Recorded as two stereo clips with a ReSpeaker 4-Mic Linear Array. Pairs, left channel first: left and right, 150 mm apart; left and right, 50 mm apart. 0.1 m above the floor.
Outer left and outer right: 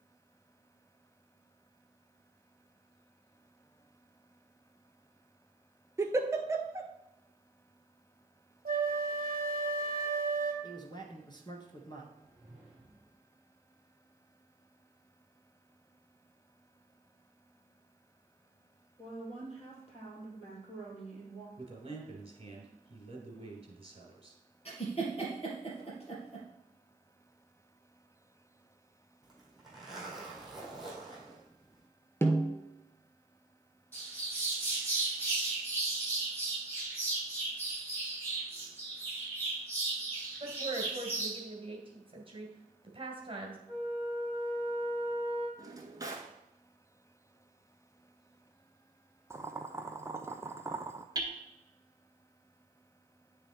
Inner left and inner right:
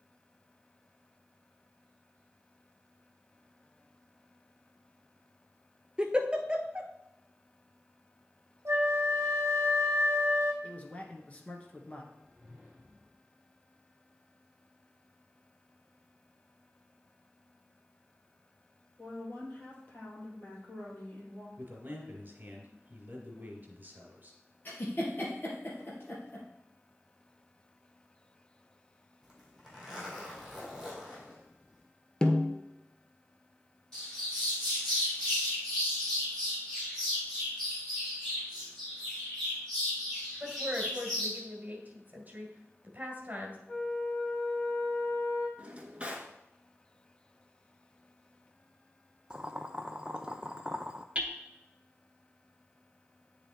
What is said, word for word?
It was wet and it was smirched with mud. Boil one half pound of macaroni in water. With a lamp in his hand, he led the way to the cellars. Such were, of course, the beginning of the eighteenth century, the pastimes.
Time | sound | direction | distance
6.0 | a giggle | 20° right (ahead or behind) | 0.7 m
8.7 | a flute | 70° right (ahead or behind) | 1.2 m
10.6 | a man speaking | 30° left (ahead or behind) | 1.2 m
12.1 | a whoosh | centre (ahead or behind) | 3 m
19.0 | a woman speaking | 40° left (ahead or behind) | 3 m
21.6 | a man speaking | 40° right (ahead or behind) | 1.8 m
24.6 | a giggle | 45° left (ahead or behind) | 2.0 m
29.2 | a zipper | centre (ahead or behind) | 2.5 m
32.2 | a snare drum | 15° left (ahead or behind) | 0.8 m
33.9 | a bird | 15° left (ahead or behind) | 3.5 m
40.4 | a woman speaking | 35° right (ahead or behind) | 1.9 m
43.7 | a flute | 50° left (ahead or behind) | 3 m
45.6 | a drawer | 25° right (ahead or behind) | 1.0 m
49.3 | boiling | 15° right (ahead or behind) | 0.6 m
51.1 | hammering | 25° right (ahead or behind) | 1.0 m